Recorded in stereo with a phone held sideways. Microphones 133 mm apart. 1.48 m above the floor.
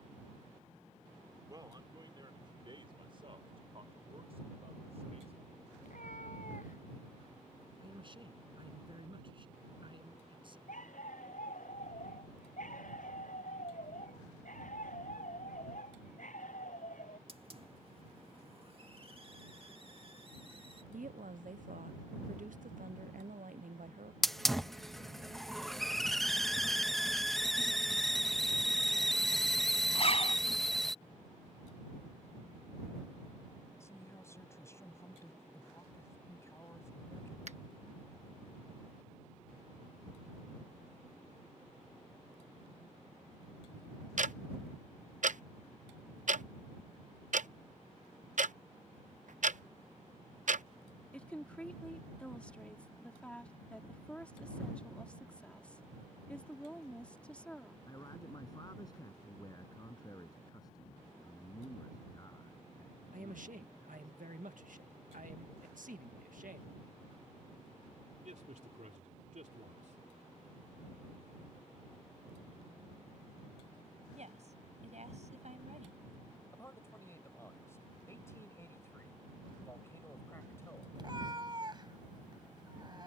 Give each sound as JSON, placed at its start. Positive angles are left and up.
{"t": 1.5, "sound": "a man speaking", "side_deg": -30}
{"t": 5.8, "sound": "a cat meowing", "side_deg": 75}
{"t": 7.8, "sound": "a man speaking", "side_deg": -40}
{"t": 10.7, "sound": "a dog barking", "side_deg": 75}
{"t": 17.3, "sound": "a hiss", "side_deg": -45}
{"t": 20.9, "sound": "a woman speaking", "side_deg": -80}
{"t": 24.2, "sound": "a hiss", "side_deg": 0}
{"t": 29.9, "sound": "a zipper", "side_deg": 45}
{"t": 33.8, "sound": "a woman speaking", "side_deg": 20}
{"t": 37.5, "sound": "a finger snap", "side_deg": -60}
{"t": 44.2, "sound": "ticking", "side_deg": -70}
{"t": 51.1, "sound": "a woman speaking", "side_deg": 10}
{"t": 57.9, "sound": "a man speaking", "side_deg": 30}
{"t": 63.1, "sound": "a man speaking", "side_deg": -85}
{"t": 68.2, "sound": "a man speaking", "side_deg": -65}
{"t": 74.1, "sound": "a woman speaking", "side_deg": -60}
{"t": 76.5, "sound": "a man speaking", "side_deg": 20}
{"t": 81.0, "sound": "a cat meowing", "side_deg": -35}